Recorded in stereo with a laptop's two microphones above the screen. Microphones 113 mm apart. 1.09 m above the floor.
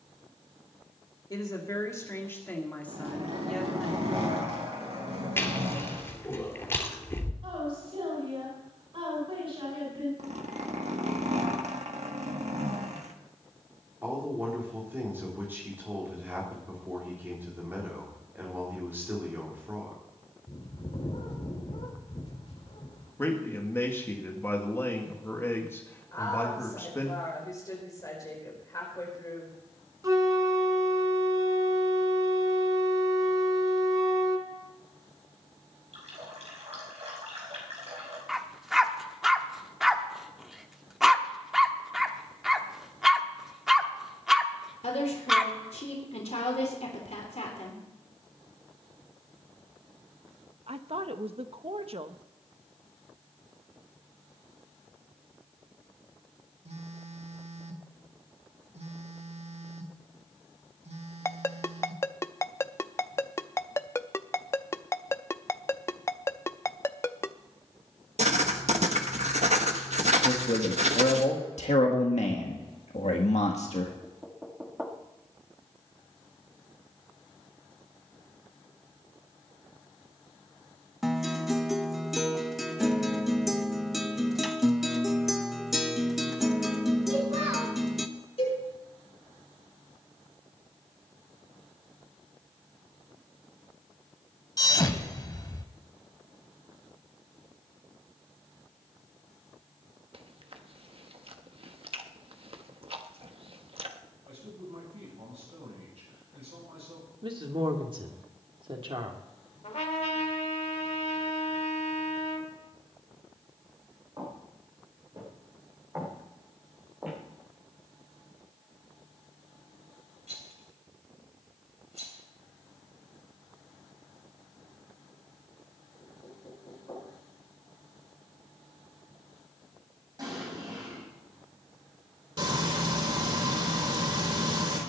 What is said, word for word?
It is a very strange thing, my son, yet unusual. Oh, Celia, I wish I had been. All the wonderful things of which he told had happened before he came to the meadow, and while he was still a young frog. Greatly emaciated by the laying of her eggs and by Ah, her sighed spin- Clara, who stood beside Jacob, halfway through. Others hurled cheap and childish epithets at them. I thought it was the cordial. This was a terrible, terrible man, or a monster. I stood with my feet upon the Stone Age, and saw myself. Missus Morganson, said Charles.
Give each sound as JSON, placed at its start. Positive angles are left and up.
{"t": 1.3, "sound": "a woman speaking", "side_deg": 35, "distance_m": 2.0}
{"t": 2.9, "sound": "a zipper", "side_deg": -80, "distance_m": 9.0}
{"t": 5.4, "sound": "chewing", "side_deg": 20, "distance_m": 3.0}
{"t": 7.4, "sound": "a woman speaking", "side_deg": -60, "distance_m": 7.5}
{"t": 10.2, "sound": "a zipper", "side_deg": -80, "distance_m": 1.6}
{"t": 14.0, "sound": "a man speaking", "side_deg": -20, "distance_m": 3.5}
{"t": 20.5, "sound": "a bird", "side_deg": 65, "distance_m": 4.5}
{"t": 23.2, "sound": "a man speaking", "side_deg": 20, "distance_m": 1.9}
{"t": 26.1, "sound": "a woman speaking", "side_deg": 30, "distance_m": 5.0}
{"t": 30.0, "sound": "a flute", "side_deg": -30, "distance_m": 1.9}
{"t": 35.9, "sound": "a running tap", "side_deg": -70, "distance_m": 5.5}
{"t": 38.3, "sound": "a dog barking", "side_deg": -5, "distance_m": 0.9}
{"t": 44.8, "sound": "a woman speaking", "side_deg": 75, "distance_m": 3.5}
{"t": 50.7, "sound": "a woman speaking", "side_deg": -60, "distance_m": 1.0}
{"t": 56.6, "sound": "a phone buzzing", "side_deg": -70, "distance_m": 1.4}
{"t": 61.2, "sound": "a ringtone", "side_deg": 25, "distance_m": 0.5}
{"t": 68.2, "sound": "writing", "side_deg": -80, "distance_m": 1.2}
{"t": 70.2, "sound": "a man speaking", "side_deg": 80, "distance_m": 1.5}
{"t": 74.0, "sound": "knocking", "side_deg": -10, "distance_m": 1.4}
{"t": 81.0, "sound": "a guitar", "side_deg": 0, "distance_m": 0.7}
{"t": 87.1, "sound": "a child speaking", "side_deg": -65, "distance_m": 5.5}
{"t": 88.4, "sound": "a cowbell", "side_deg": 60, "distance_m": 8.0}
{"t": 94.6, "sound": "a thud", "side_deg": 35, "distance_m": 1.4}
{"t": 100.1, "sound": "chewing", "side_deg": -55, "distance_m": 1.1}
{"t": 104.2, "sound": "a man speaking", "side_deg": -65, "distance_m": 8.0}
{"t": 107.2, "sound": "a woman speaking", "side_deg": -50, "distance_m": 2.5}
{"t": 109.6, "sound": "a trumpet", "side_deg": 75, "distance_m": 2.5}
{"t": 114.2, "sound": "footsteps", "side_deg": -40, "distance_m": 6.5}
{"t": 120.3, "sound": "a rattle", "side_deg": -75, "distance_m": 3.5}
{"t": 126.0, "sound": "knocking", "side_deg": 30, "distance_m": 8.5}
{"t": 130.2, "sound": "an explosion", "side_deg": -40, "distance_m": 6.5}
{"t": 132.4, "sound": "frying", "side_deg": -45, "distance_m": 5.0}